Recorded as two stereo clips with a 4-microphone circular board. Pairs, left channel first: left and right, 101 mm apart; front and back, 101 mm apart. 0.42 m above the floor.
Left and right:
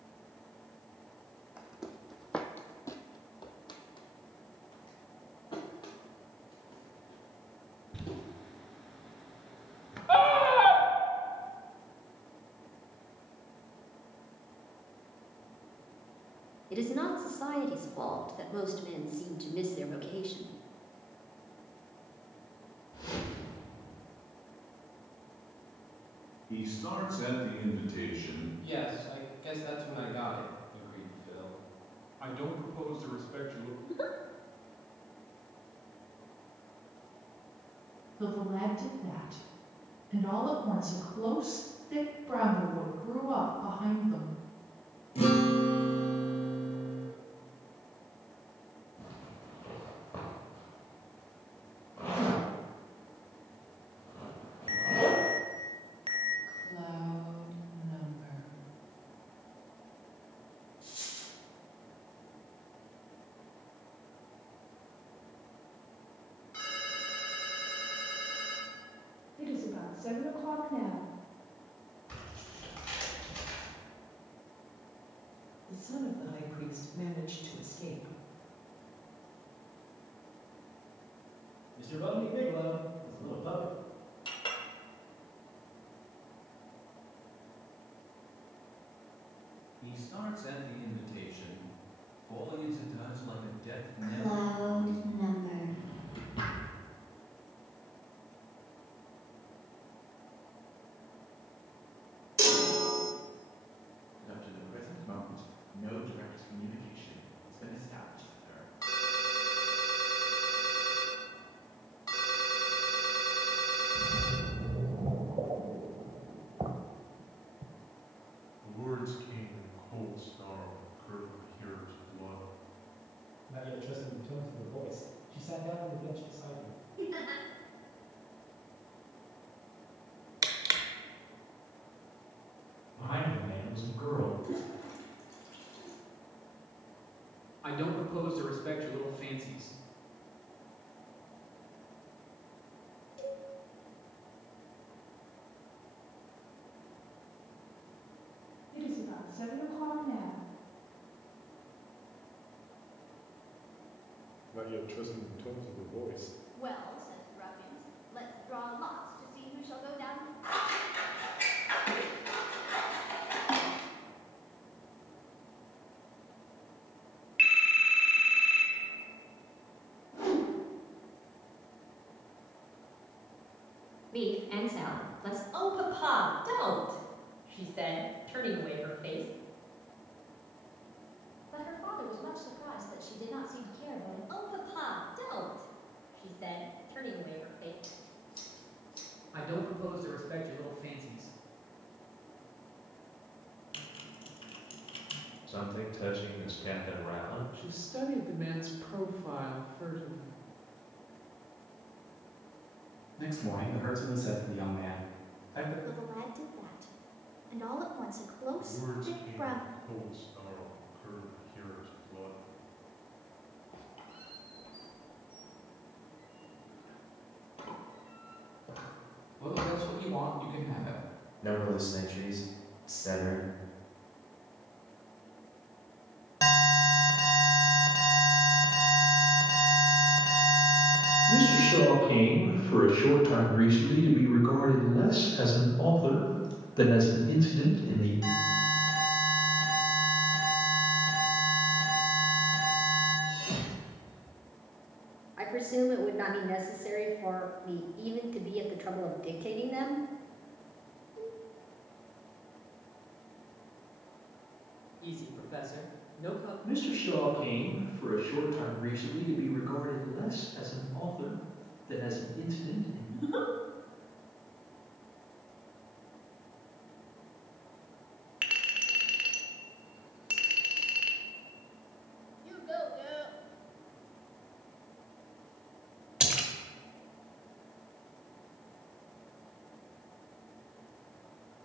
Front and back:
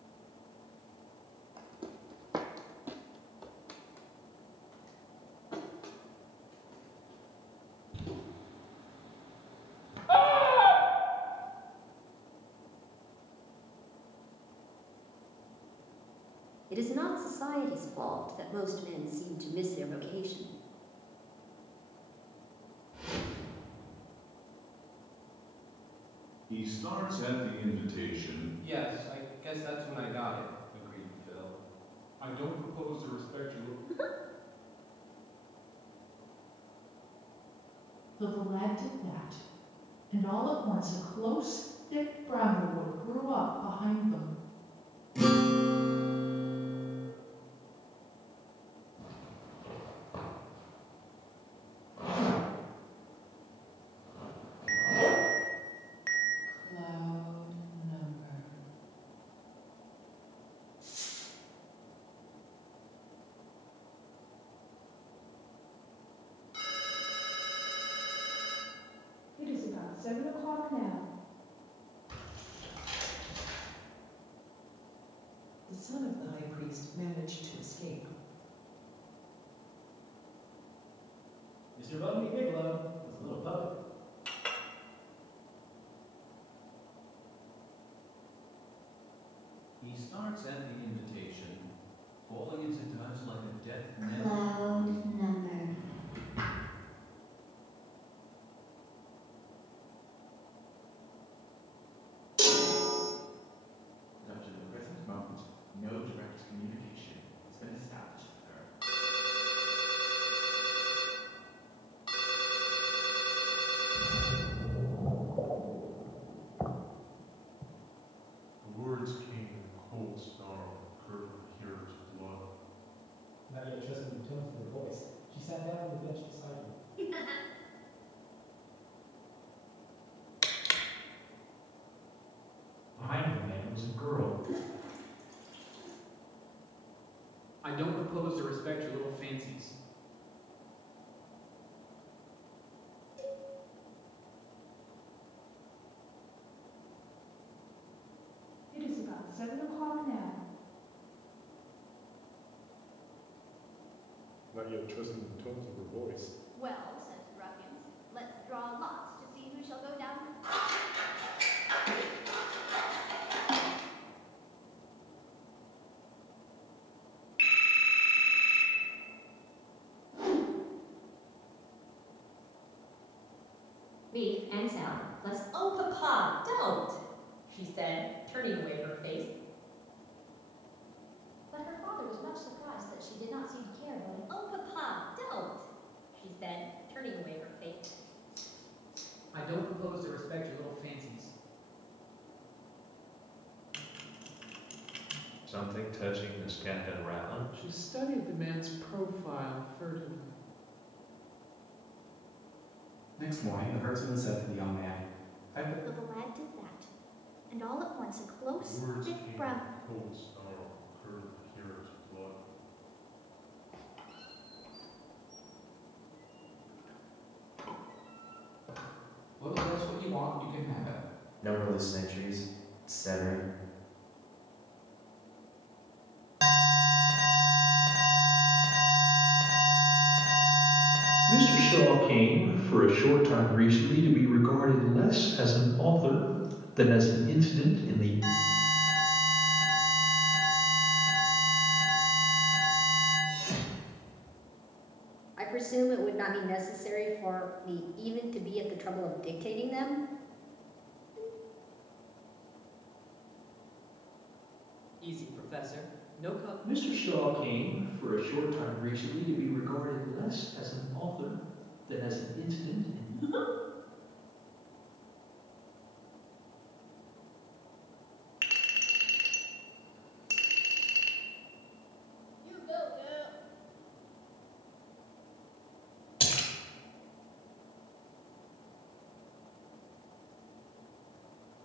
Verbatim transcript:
It is not society's fault that most men seem to miss their vocation. He starts at the invitation. Yes, I guess that's when I got it, agreed Phil. I don't propose to respect you. The lad did that, and all at once a close, thick bramblewood grew up behind them. It is about seven o'clock now. The son of the high priest managed to escape. Mister Bumpy Bigelow was a little puppet. He starts at the invitation, falling as it does like a death knell. Cloud number. But up to the present moment, no direct communication has been established with her. The words came in a cold snarl that curdled the hearer's blood. Not yet trusting the tones of her voice, she sat down on the bench beside him. I know a man who's a girl. I don't propose to respect your little fancies. It is about seven o'clock now. Not yet trusting the tones of her voice. Well, said the ruffians, let's draw lots to see who shall go down. Beef and salad. Let's. Oh, Papa, don't, she said, turning away her face. But her father was much surprised that she did not seem to care about it. Oh, Papa, don't, she said, turning away her face. I don't propose to respect your little fancies. Something touching her scattered around? She studied the man's profile furtively. Next morning, the herdsman said to the young man, I bet the lad did that, and all at once a close, thick brown cold snarl curdled the hearer's blood. Well, if that's what you want, you can have it. No hallucinations, et cetera. Mister Shaw came, for a short time recently, to be regarded less as an author than as an incident in the I presume it would not be necessary for me even to be at the trouble of dictating them? Easy, Professor. No co- Mister Shaw came, for a short time recently, to be regarded less as an author than as an incident in You go, girl.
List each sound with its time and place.
1.6 s footsteps: 170° right, 0.8 m; by 8.2 s 45° left, 2.5 m
7.9 s crumpling: 175° left, 1.0 m
10.1 s a scream: 10° left, 1.2 m
16.7 s a woman speaking: 155° left, 0.8 m
22.9 s a whoosh: 105° left, 1.3 m
26.5 s a man speaking: 145° left, 2.5 m
28.6 s a man speaking: 110° left, 1.9 m
32.2 s a man speaking: 175° right, 2 m
33.8 s a giggle: 70° left, 0.7 m
38.2 s a woman speaking: 10° right, 2.5 m
45.1 s a guitar: 85° left, 1.6 m
49.0 s a zipper: 30° left, 1.8 m
54.7 s a ringtone: 75° right, 0.6 m
56.5 s a woman speaking: 10° right, 1.9 m
60.8 s a dropped coin: 55° left, 2.5 m
66.5 s a ringtone: 25° left, 2.5 m
69.4 s a woman speaking: 5° left, 1.1 m
72.1 s tearing paper: 165° left, 2 m
75.7 s a woman speaking: 150° left, 1.6 m
81.8 s a man speaking: 50° left, 2.5 m
84.2 s a clink: 75° left, 0.7 m
89.8 s a man speaking: 35° left, 2 m
94.0 s a woman speaking: 140° left, 2.5 m
95.7 s a drawer: 125° left, 1.9 m
102.4 s a chime: 145° right, 0.7 m
104.2 s a man speaking: 45° left, 2.0 m
108.8 s a ringtone: 35° left, 1.2 m
114.0 s a splash: 70° right, 0.7 m
118.6 s a man speaking: 145° left, 1.8 m
123.5 s a man speaking: 15° right, 2.5 m
127.0 s laughter: 70° right, 1.2 m
130.4 s crushing: 45° right, 0.5 m
133.0 s a man speaking: 70° left, 3 m
134.4 s a toilet flushing: 140° left, 1.4 m
137.6 s a man speaking: 140° left, 1.4 m
143.2 s a cowbell: 120° left, 0.9 m
148.7 s a woman speaking: 75° left, 2.5 m
154.5 s a man speaking: 135° left, 0.8 m
156.6 s a woman speaking: 130° left, 0.8 m
160.4 s scissors: 160° left, 1.0 m
167.4 s a phone ringing: 15° right, 1.0 m
170.1 s a whoosh: 145° left, 2.5 m
174.1 s a woman speaking: 10° left, 1.3 m
175.5 s a woman speaking: 155° right, 1.5 m
181.5 s a woman speaking: 145° left, 1.6 m
184.3 s a woman speaking: 55° left, 1.2 m
187.8 s scissors: 60° left, 1.8 m
189.3 s a man speaking: 150° right, 1.6 m
193.7 s typing on a keyboard: 105° left, 0.6 m
195.5 s a man speaking: 85° left, 1.6 m
197.5 s a woman speaking: 125° right, 1.0 m
203.2 s a man speaking: 45° left, 3 m
205.8 s a woman speaking: 115° right, 0.8 m
208.6 s a man speaking: 5° left, 2.0 m
213.7 s a squeak: 85° left, 1.1 m
219.4 s a woman speaking: 20° left, 2.5 m
221.4 s a man speaking: 50° left, 1.7 m
226.4 s an alarm: 135° left, 1.0 m
231.3 s a man speaking: 80° left, 1.9 m
238.2 s an alarm: 50° left, 2.5 m
243.2 s a thud: 65° left, 1.3 m
245.4 s a woman speaking: 60° right, 0.8 m
251.2 s a cowbell: 75° left, 1.4 m
255.0 s a man speaking: 85° left, 1.1 m
256.6 s a man speaking: 150° left, 2.5 m
263.1 s a giggle: 5° left, 1.1 m
268.4 s a clink: 155° right, 0.6 m
272.4 s a child speaking: 5° right, 1.1 m
276.2 s a splash: 10° right, 0.8 m